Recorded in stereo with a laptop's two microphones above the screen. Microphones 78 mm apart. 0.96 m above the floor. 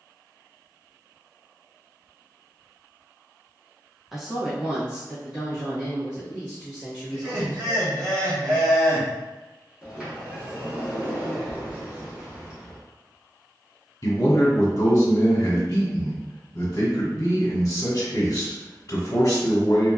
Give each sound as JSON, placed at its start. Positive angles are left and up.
{"t": 4.1, "sound": "a woman speaking", "side_deg": -5, "distance_m": 0.5}
{"t": 7.1, "sound": "laughter", "side_deg": -60, "distance_m": 1.4}
{"t": 9.8, "sound": "a sliding door", "side_deg": -10, "distance_m": 0.8}
{"t": 14.0, "sound": "a man speaking", "side_deg": 50, "distance_m": 1.3}